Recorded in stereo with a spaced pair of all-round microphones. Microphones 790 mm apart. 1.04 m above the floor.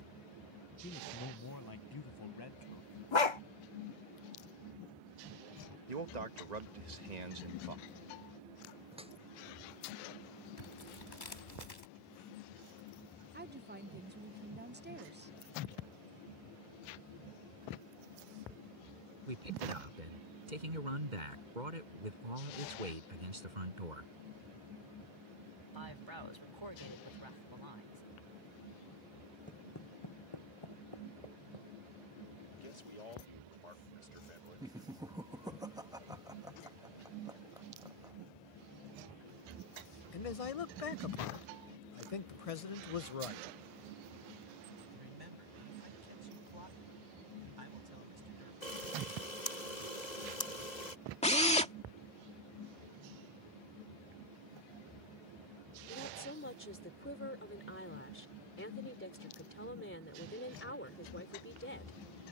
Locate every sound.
0.8 s a man speaking: 10° left (ahead or behind); by 3.0 s 30° left (ahead or behind)
3.1 s a dog barking: 40° left (ahead or behind)
5.9 s a man speaking: 60° right (ahead or behind)
8.9 s dripping: 5° right (ahead or behind)
10.6 s tearing paper: 75° left (ahead or behind)
13.3 s a woman speaking: 15° right (ahead or behind)
19.3 s a man speaking: 65° right (ahead or behind)
25.7 s a woman speaking: 35° right (ahead or behind)
29.5 s footsteps: 15° left (ahead or behind); by 31.7 s 50° left (ahead or behind)
32.5 s a man speaking: 55° left (ahead or behind)
34.6 s laughter: 5° right (ahead or behind)
40.1 s a man speaking: 50° left (ahead or behind)
44.9 s a man speaking: 85° right
48.6 s a camera shutter: 60° left (ahead or behind)
51.2 s a drill: 10° left (ahead or behind)
55.9 s a woman speaking: 15° left (ahead or behind)